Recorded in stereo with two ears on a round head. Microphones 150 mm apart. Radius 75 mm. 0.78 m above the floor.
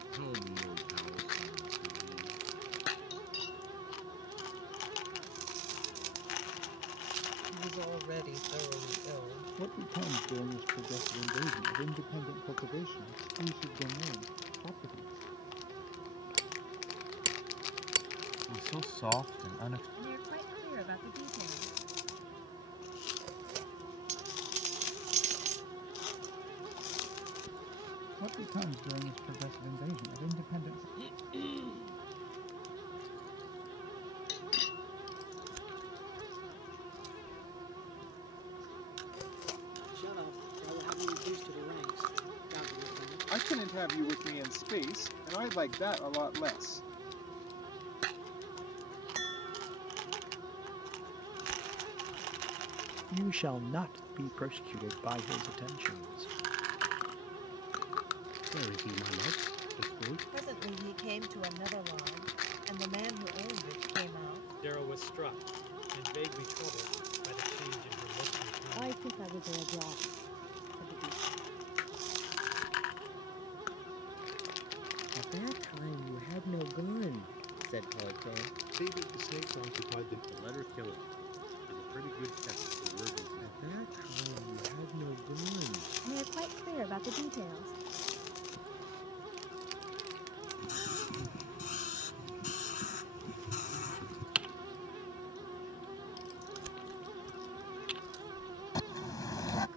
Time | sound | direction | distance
0.1 | a man speaking | 65° right (ahead or behind) | ?
3.1 | cutlery clinking | 35° left (ahead or behind) | ?
7.5 | a woman speaking | 55° right (ahead or behind) | ?
9.6 | a man speaking | 25° left (ahead or behind) | ?
16.4 | hammering | 30° right (ahead or behind) | ?
18.5 | a man speaking | 5° left (ahead or behind) | ?
20.0 | a woman speaking | 75° right (ahead or behind) | ?
24.1 | a dropped coin | 45° right (ahead or behind) | ?
28.2 | a man speaking | 45° right (ahead or behind) | ?
31.0 | throat clearing | 5° left (ahead or behind) | ?
34.3 | cutlery clinking | 65° left (ahead or behind) | ?
40.0 | a man speaking | 70° right (ahead or behind) | ?
43.3 | a woman speaking | 20° left (ahead or behind) | ?
49.1 | a chime | 40° right (ahead or behind) | ?
53.1 | a man speaking | 5° right (ahead or behind) | ?
58.5 | a man speaking | 40° left (ahead or behind) | ?
60.3 | a woman speaking | 45° right (ahead or behind) | ?
64.6 | a man speaking | 50° left (ahead or behind) | ?
68.8 | a woman speaking | 10° right (ahead or behind) | ?
75.2 | a man speaking | 45° left (ahead or behind) | ?
78.8 | a man speaking | 50° left (ahead or behind) | ?
80.3 | a man speaking | 5° right (ahead or behind) | ?
83.4 | a man speaking | 80° right | ?
86.0 | a woman speaking | 15° right (ahead or behind) | ?
90.6 | a scream | 50° left (ahead or behind) | ?
94.3 | typing on a keyboard | 10° right (ahead or behind) | ?
98.8 | a bird | 20° left (ahead or behind) | ?